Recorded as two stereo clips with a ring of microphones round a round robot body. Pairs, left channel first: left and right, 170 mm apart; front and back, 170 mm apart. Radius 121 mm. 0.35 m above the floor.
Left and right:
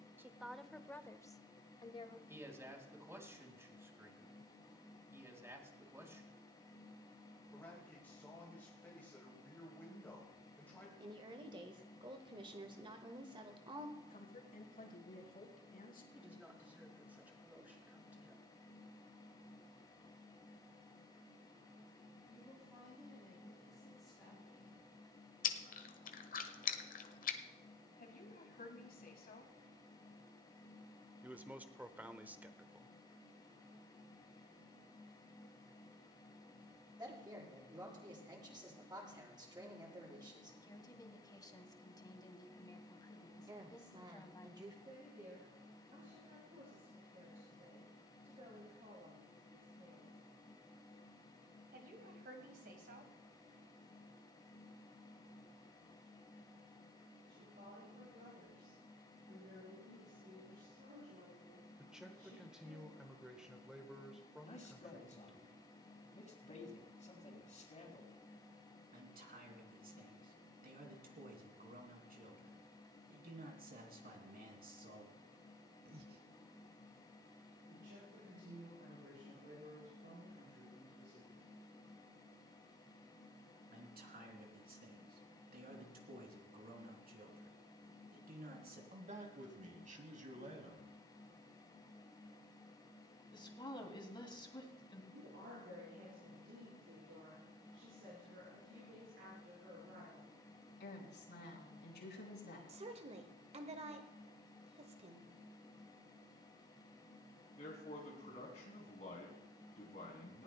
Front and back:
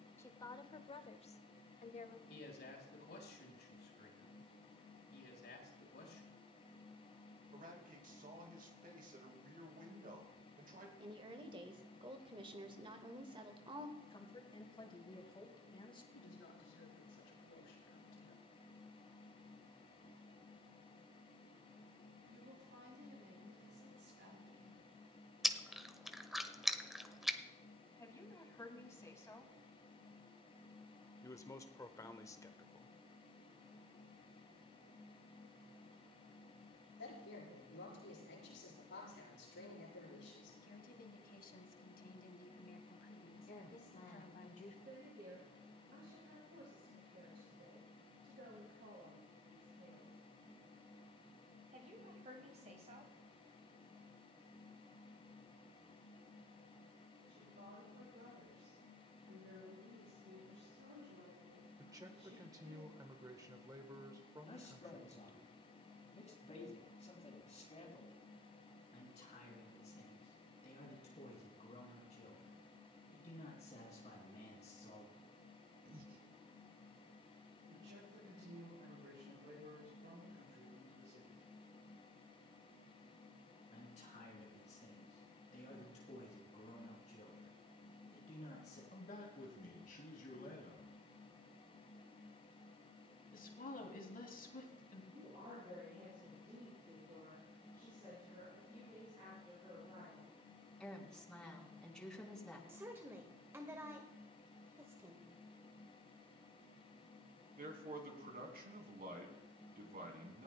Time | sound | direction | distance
0.2 | a woman speaking | 40° right | 0.8 m
2.3 | a man speaking | 15° right | 3.5 m
7.5 | a man speaking | 170° left | 2 m
11.0 | a woman speaking | 135° right | 1.1 m
14.0 | a woman speaking | 60° left | 3 m
16.1 | a woman speaking | 10° right | 5 m
22.2 | a woman speaking | straight behind | 6.5 m
25.4 | chewing | 90° left | 1.1 m
28.0 | a woman speaking | 70° left | 3 m
31.2 | a man speaking | 25° right | 0.9 m
37.0 | a man speaking | 25° right | 8 m
40.6 | a woman speaking | 25° left | 2 m
43.5 | a woman speaking | 35° right | 1.3 m
44.9 | a woman speaking | 150° right | 2.5 m
51.7 | a woman speaking | 125° right | 1.9 m
57.3 | a woman speaking | 145° right | 7.5 m
61.8 | a man speaking | 170° right | 1.4 m
64.4 | a man speaking | 45° left | 3.5 m
68.9 | a man speaking | 60° right | 3.5 m
75.8 | breathing | 135° right | 1.0 m
77.7 | a man speaking | 140° right | 8 m
83.7 | a man speaking | 60° right | 4 m
88.9 | a man speaking | 50° right | 2.5 m
93.3 | a woman speaking | 30° left | 3 m
95.1 | a woman speaking | 110° right | 5.5 m
100.8 | a woman speaking | 85° left | 4 m
102.7 | a woman speaking | 110° right | 1.2 m
107.6 | a man speaking | 150° left | 3 m